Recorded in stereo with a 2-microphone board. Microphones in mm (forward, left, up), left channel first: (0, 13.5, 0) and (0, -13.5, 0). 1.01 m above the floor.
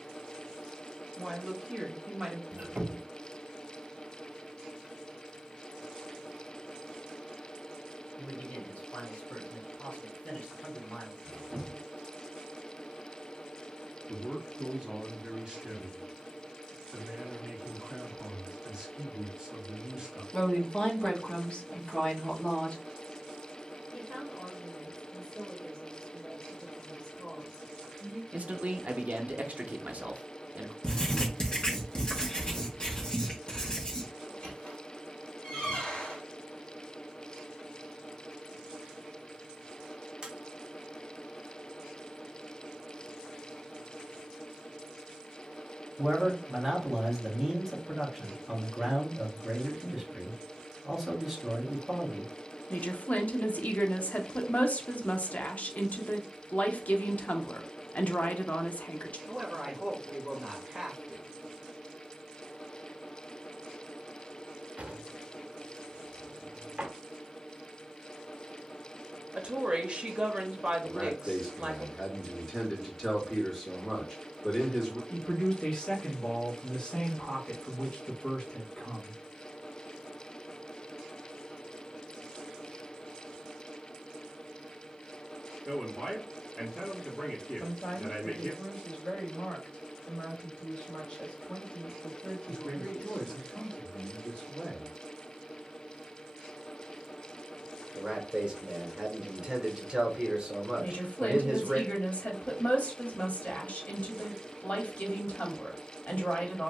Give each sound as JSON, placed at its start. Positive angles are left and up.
{"t": 1.2, "sound": "a woman speaking", "side_deg": 25, "distance_m": 1.1}
{"t": 2.5, "sound": "a squeak", "side_deg": -70, "distance_m": 0.7}
{"t": 8.2, "sound": "a man speaking", "side_deg": 65, "distance_m": 1.5}
{"t": 11.2, "sound": "a squeak", "side_deg": 20, "distance_m": 1.9}
{"t": 14.1, "sound": "a man speaking", "side_deg": -20, "distance_m": 1.6}
{"t": 20.3, "sound": "a woman speaking", "side_deg": 35, "distance_m": 1.1}
{"t": 23.9, "sound": "a woman speaking", "side_deg": 20, "distance_m": 1.8}
{"t": 28.3, "sound": "a man speaking", "side_deg": -65, "distance_m": 0.6}
{"t": 30.8, "sound": "writing", "side_deg": 40, "distance_m": 1.1}
{"t": 34.2, "sound": "a squeak", "side_deg": 40, "distance_m": 2.0}
{"t": 40.2, "sound": "tapping", "side_deg": -25, "distance_m": 1.3}
{"t": 46.0, "sound": "a man speaking", "side_deg": 5, "distance_m": 1.0}
{"t": 52.7, "sound": "a woman speaking", "side_deg": 75, "distance_m": 0.7}
{"t": 59.3, "sound": "a man speaking", "side_deg": -15, "distance_m": 1.4}
{"t": 64.8, "sound": "a drawer", "side_deg": -65, "distance_m": 0.6}
{"t": 69.3, "sound": "a woman speaking", "side_deg": -35, "distance_m": 0.9}
{"t": 70.8, "sound": "a man speaking", "side_deg": 15, "distance_m": 1.9}
{"t": 75.1, "sound": "a man speaking", "side_deg": 25, "distance_m": 1.3}
{"t": 85.7, "sound": "a man speaking", "side_deg": 20, "distance_m": 1.4}
{"t": 87.6, "sound": "a woman speaking", "side_deg": 50, "distance_m": 1.7}
{"t": 92.5, "sound": "a man speaking", "side_deg": 30, "distance_m": 1.8}
{"t": 98.0, "sound": "a man speaking", "side_deg": -30, "distance_m": 0.9}
{"t": 100.8, "sound": "a woman speaking", "side_deg": 80, "distance_m": 1.4}